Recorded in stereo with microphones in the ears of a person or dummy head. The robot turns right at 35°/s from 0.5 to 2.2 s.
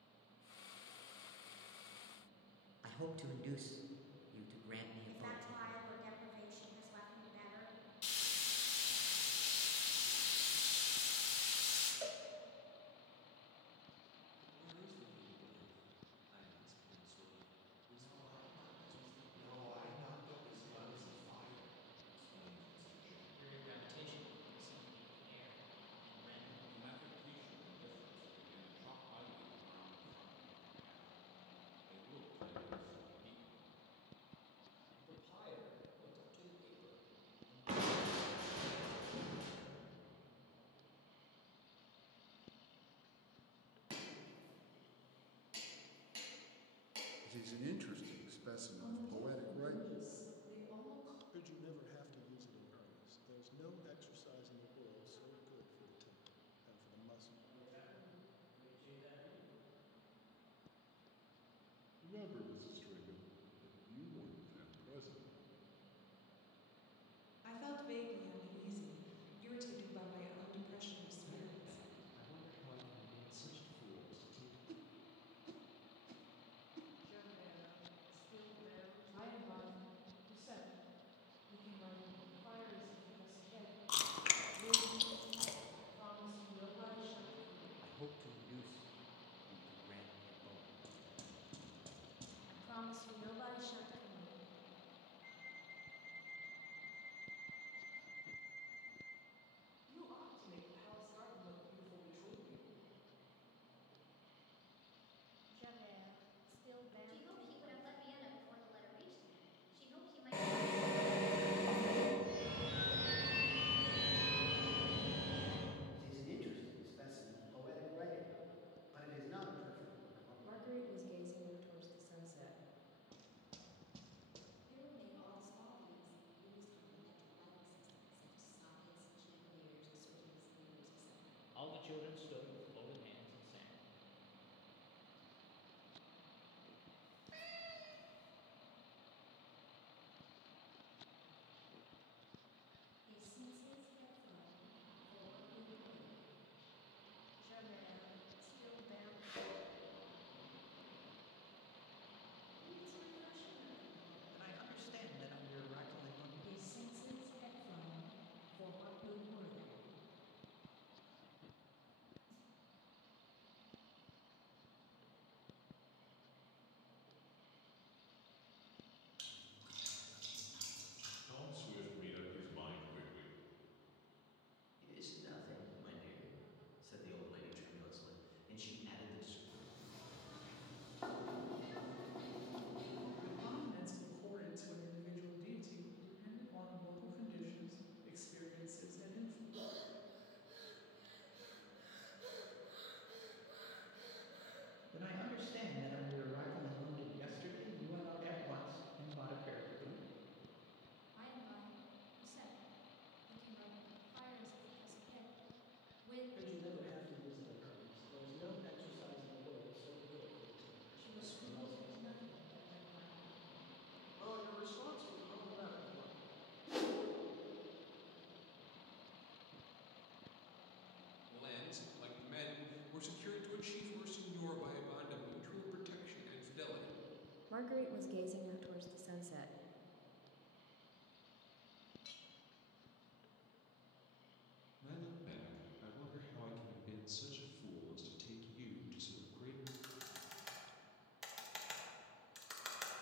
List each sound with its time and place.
2.8 s a man speaking: 60° right (ahead or behind), 0.7 m
5.1 s a woman speaking: 50° right (ahead or behind), 0.7 m
8.0 s frying: 30° left (ahead or behind), 1.4 m
12.0 s a cowbell: 15° right (ahead or behind), 0.6 m
14.4 s a man speaking: 25° right (ahead or behind), 1.5 m
17.9 s a man speaking: 20° left (ahead or behind), 1.8 m
19.3 s a man speaking: 40° right (ahead or behind), 1.4 m
23.4 s a man speaking: 85° right, 1.5 m
26.6 s a man speaking: 35° right (ahead or behind), 0.7 m
32.4 s knocking: 75° left (ahead or behind), 0.5 m
35.0 s a man speaking: 30° left (ahead or behind), 1.5 m
37.7 s crushing: 40° right (ahead or behind), 1.0 m
43.9 s chopping: 25° right (ahead or behind), 1.5 m
47.2 s a man speaking: 75° right (ahead or behind), 0.6 m
48.8 s a woman speaking: 35° right (ahead or behind), 2 m
51.3 s a man speaking: 80° left, 0.6 m
57.4 s a man speaking: 90° right, 1.9 m
62.0 s a man speaking: 15° right (ahead or behind), 0.9 m
67.4 s a woman speaking: 45° left (ahead or behind), 1.6 m
71.2 s a man speaking: 35° left (ahead or behind), 0.9 m
74.7 s a whoosh: 55° right (ahead or behind), 0.5 m
77.0 s a woman speaking: 75° left (ahead or behind), 1.1 m
79.1 s a woman speaking: 10° left (ahead or behind), 1.1 m
83.9 s chewing: 35° left (ahead or behind), 0.6 m
85.8 s a woman speaking: 10° left (ahead or behind), 2.5 m
87.8 s a man speaking: 10° right (ahead or behind), 0.6 m
90.8 s knocking: 30° right (ahead or behind), 0.6 m
92.5 s a woman speaking: 15° left (ahead or behind), 1.0 m
95.2 s a flute: 45° left (ahead or behind), 2 m
99.8 s a woman speaking: 10° right (ahead or behind), 2.5 m
105.5 s a woman speaking: 25° right (ahead or behind), 0.6 m
107.1 s a woman speaking: 5° right (ahead or behind), 2.5 m
110.3 s a drill: 15° left (ahead or behind), 1.2 m
112.2 s a phone ringing: 60° right (ahead or behind), 2.5 m
115.9 s a man speaking: centre (ahead or behind), 2.0 m
120.4 s a woman speaking: 40° right (ahead or behind), 1.2 m
123.1 s knocking: 35° right (ahead or behind), 0.6 m
124.7 s a woman speaking: 60° left (ahead or behind), 2.5 m
131.6 s a man speaking: 30° left (ahead or behind), 0.7 m
137.0 s a cat meowing: 40° right (ahead or behind), 0.7 m
143.1 s a woman speaking: 75° right (ahead or behind), 2.5 m
147.4 s a woman speaking: 65° left (ahead or behind), 1.2 m
149.2 s a thud: 5° left (ahead or behind), 1.6 m
152.6 s a woman speaking: 60° right (ahead or behind), 1.6 m
154.3 s a man speaking: 75° left (ahead or behind), 0.9 m
156.4 s a woman speaking: 75° left (ahead or behind), 1.1 m
162.3 s a snare drum: 40° right (ahead or behind), 1.1 m
169.2 s a splash: 80° right, 1.5 m
171.2 s a man speaking: 70° left (ahead or behind), 1.2 m
174.8 s a man speaking: 80° left, 2 m
179.5 s knocking: centre (ahead or behind), 2 m
183.2 s a woman speaking: 50° left (ahead or behind), 1.4 m
189.5 s breathing: 40° right (ahead or behind), 0.8 m
194.9 s a man speaking: 45° right (ahead or behind), 0.7 m
201.2 s a woman speaking: 65° right (ahead or behind), 1.3 m
206.3 s a man speaking: 5° left (ahead or behind), 1.4 m
211.0 s a woman speaking: 60° right (ahead or behind), 2 m
214.2 s a woman speaking: 30° left (ahead or behind), 1.5 m
216.7 s a whoosh: 5° right (ahead or behind), 0.9 m
221.3 s a man speaking: 80° left, 1.3 m
227.5 s a woman speaking: 65° right (ahead or behind), 0.6 m
232.0 s a clink: 55° left (ahead or behind), 1.0 m
234.8 s a man speaking: 40° left (ahead or behind), 1.0 m
239.7 s typing on a keyboard: 5° right (ahead or behind), 1.1 m